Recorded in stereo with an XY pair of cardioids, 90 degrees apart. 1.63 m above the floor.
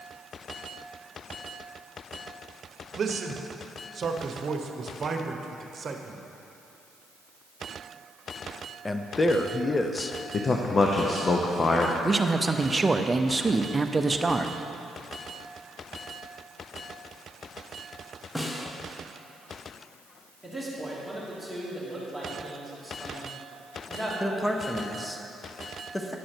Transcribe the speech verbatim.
Listen! Sarka's voice was vibrant with excitement. And there he is. They talk much of smoke fire. We shall have something short and sweet after the start. At this point, one of the two that looked like names was coming. I got put apart from this. The fa-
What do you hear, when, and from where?
3.0 s a man speaking: 50° right, 0.9 m
8.8 s a man speaking: 25° left, 0.6 m
10.3 s a man speaking: 45° left, 0.7 m
12.0 s a man speaking: 25° right, 0.6 m
18.4 s a snare drum: 10° left, 1.1 m
20.4 s a man speaking: 15° left, 2.5 m
24.2 s a man speaking: 20° left, 1.0 m